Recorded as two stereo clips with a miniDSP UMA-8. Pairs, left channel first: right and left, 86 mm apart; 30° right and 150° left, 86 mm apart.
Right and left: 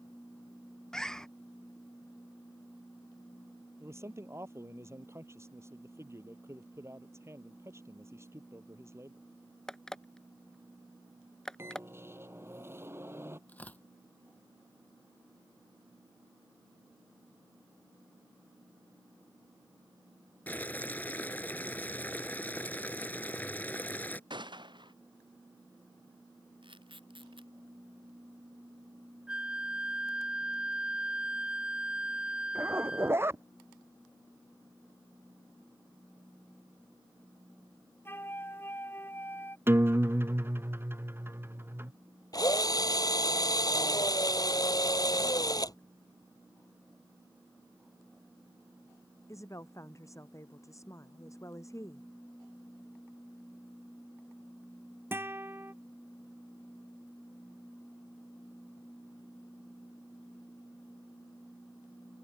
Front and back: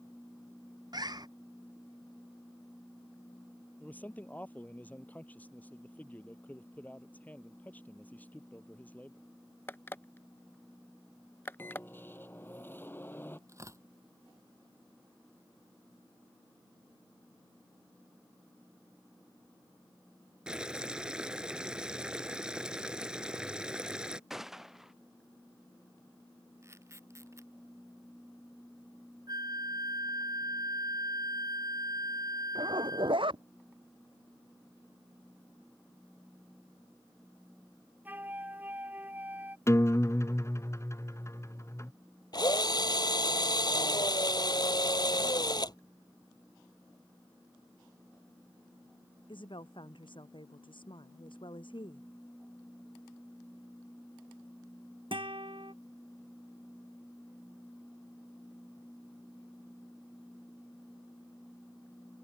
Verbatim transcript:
There was something awful in his unconsciousness of the figure that could have put out its hand and touched him as he stooped over his labor. Isabel found herself able to smile as well as he.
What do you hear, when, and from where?
0.9 s a bird: 170° right
3.8 s a man speaking: 40° left
9.7 s an alarm clock: 15° right
11.6 s a microwave: 35° left
13.5 s tearing paper: 160° right
20.5 s boiling: 140° right
24.3 s a gunshot: 65° left
26.6 s a camera shutter: 95° left
29.3 s a flute: 165° left
32.5 s a zipper: 150° left
38.0 s a flute: 145° right
39.7 s a guitar: 25° left
42.3 s a drill: 55° right
49.3 s a woman speaking: 40° right
55.1 s a guitar: 155° left